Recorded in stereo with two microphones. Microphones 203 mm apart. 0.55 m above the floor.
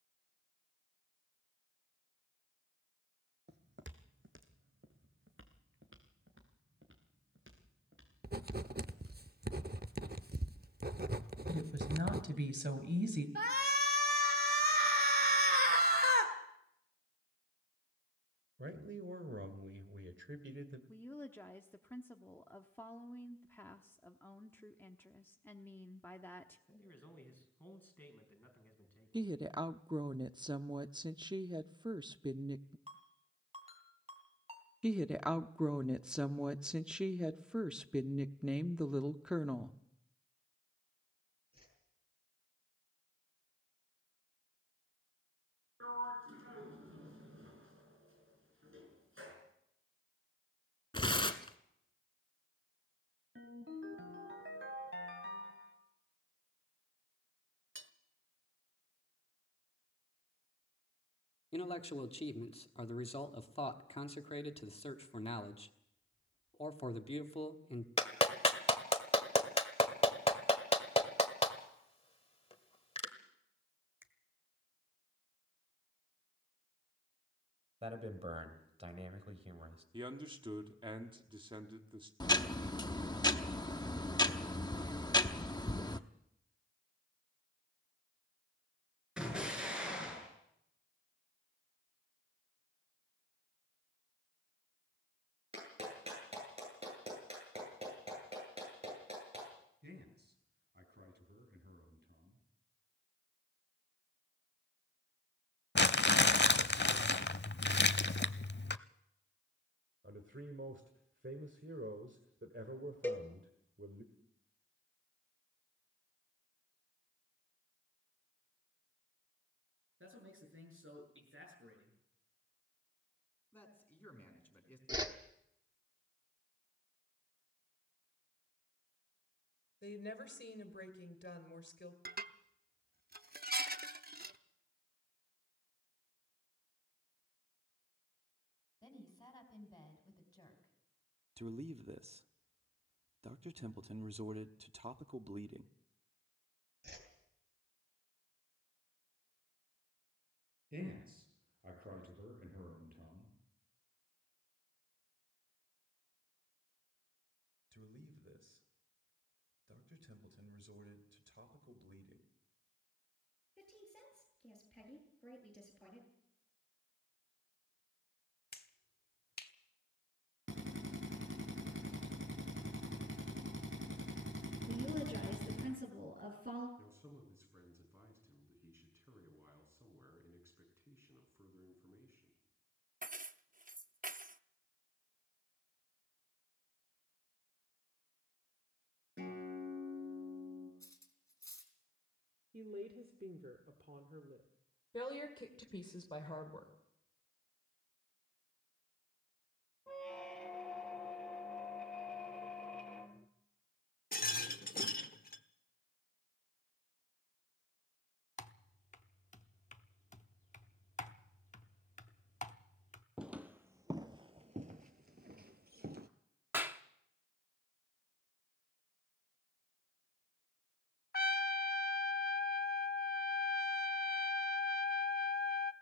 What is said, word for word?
But it was not to be so easy. Rightly or wrongly, we attributed the... We eulogize the principle of following the paths of own true interests and mean by that... There is only his own statement that nothing has been taken. He had outgrown it somewhat since she had first been nick... He had outgrown it somewhat since she had first been nicknamed the Little Colonel. Intellectual achievements are the result of thought consecrated to the search for knowledge, or for the beautiful and... That had been Byrne, dynamically humorous. He understood and descended the... St- Dance, I cried to her in her own tongue. And the three most famous heroes that ever were found were... Li- That's what makes the thing so exasperating. That's your management, isn't it? They had never seen a breaking done more skilled. Then he sat up in bed with a jerk. To relieve this, Doctor Templeton resorted to topical bleeding. Dance, I cried to her in her own tongue. To relieve this, Doctor Templeton resorted to topical bleeding. Fifteen cents? Guessed Peggy, greatly disappointed. We eulogize the principle of follow... Now some of his friends advised him that he should tarry a while somewhere in expectation of further information. He laid his finger upon her lip. Failure kicked to pieces by hard work.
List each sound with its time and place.
3.5 s footsteps: 55° right (ahead or behind), 1.4 m; by 9.2 s 70° right (ahead or behind), 6 m
8.2 s writing: 50° right (ahead or behind), 0.7 m
11.5 s a woman speaking: 60° right (ahead or behind), 2.5 m
13.3 s a shout: 50° right (ahead or behind), 2 m
18.6 s a man speaking: 65° right (ahead or behind), 2 m
20.9 s a woman speaking: 10° left (ahead or behind), 1.0 m
26.7 s a man speaking: 10° left (ahead or behind), 4.5 m
29.1 s a woman speaking: 20° right (ahead or behind), 0.6 m
32.9 s a ringtone: 30° right (ahead or behind), 3 m
34.8 s a woman speaking: 5° right (ahead or behind), 0.7 m
41.5 s a whoosh: 25° right (ahead or behind), 5.5 m
45.8 s a sliding door: 80° right, 5.5 m
50.9 s tearing paper: 25° left (ahead or behind), 1.1 m
53.4 s a ringtone: 70° right (ahead or behind), 3 m
57.8 s cutlery clinking: 70° right (ahead or behind), 1.0 m
61.5 s a man speaking: 30° left (ahead or behind), 1.3 m
68.0 s a clap: 30° left (ahead or behind), 1.4 m
74.0 s a finger snap: 10° right (ahead or behind), 1.4 m
77.8 s a man speaking: 30° right (ahead or behind), 3 m
79.9 s a man speaking: 25° right (ahead or behind), 1.3 m
82.2 s ticking: 20° left (ahead or behind), 0.8 m
89.2 s an explosion: 5° right (ahead or behind), 7.5 m
95.5 s a clap: 30° right (ahead or behind), 9 m
99.8 s a man speaking: 55° right (ahead or behind), 5.5 m
105.8 s crumpling: 60° left (ahead or behind), 0.6 m
110.0 s a man speaking: 65° right (ahead or behind), 1.8 m
113.0 s a cowbell: 10° left (ahead or behind), 1.7 m
120.0 s a man speaking: 80° right, 8 m
123.5 s a man speaking: 10° left (ahead or behind), 5.5 m
124.9 s a whoosh: 20° right (ahead or behind), 1.5 m
129.8 s a woman speaking: 60° left (ahead or behind), 2.5 m
132.1 s dishes clattering: 50° right (ahead or behind), 0.6 m
138.8 s a woman speaking: 20° left (ahead or behind), 4.5 m
141.4 s a man speaking: 30° right (ahead or behind), 0.7 m
146.8 s a whoosh: 55° right (ahead or behind), 3.5 m
150.7 s a man speaking: 45° right (ahead or behind), 9.5 m
157.7 s a man speaking: 65° right (ahead or behind), 3 m
163.6 s a woman speaking: 5° left (ahead or behind), 9 m
168.5 s a finger snap: 50° left (ahead or behind), 1.2 m
170.5 s a drill: 80° right, 4 m
174.7 s a woman speaking: 45° right (ahead or behind), 5.5 m
176.8 s a man speaking: 10° right (ahead or behind), 7.5 m
183.0 s keys jangling: 40° right (ahead or behind), 0.5 m
189.2 s a guitar: 55° right (ahead or behind), 8.5 m
190.8 s cutlery clinking: 15° left (ahead or behind), 3 m
192.5 s a woman speaking: 45° right (ahead or behind), 1.6 m
194.9 s a woman speaking: 25° left (ahead or behind), 2.5 m
199.9 s a squeak: 5° left (ahead or behind), 1.8 m
204.1 s a rattle: 45° left (ahead or behind), 0.9 m
208.4 s typing on a keyboard: 35° left (ahead or behind), 0.8 m
213.2 s footsteps: 5° right (ahead or behind), 1.1 m; by 216.1 s 50° right (ahead or behind), 1.0 m
216.5 s a clap: 10° right (ahead or behind), 0.8 m
221.1 s a trumpet: 50° left (ahead or behind), 0.6 m